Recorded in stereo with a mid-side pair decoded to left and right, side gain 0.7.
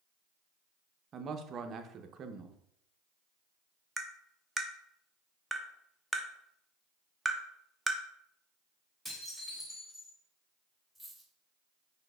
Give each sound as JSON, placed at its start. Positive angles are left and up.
{"t": 1.1, "sound": "a man speaking", "azimuth_deg": -40, "distance_m": 0.6}
{"t": 4.0, "sound": "tapping", "azimuth_deg": -10, "distance_m": 0.6}
{"t": 9.1, "sound": "dishes clattering", "azimuth_deg": 10, "distance_m": 2.0}
{"t": 10.9, "sound": "a dropped coin", "azimuth_deg": 10, "distance_m": 2.0}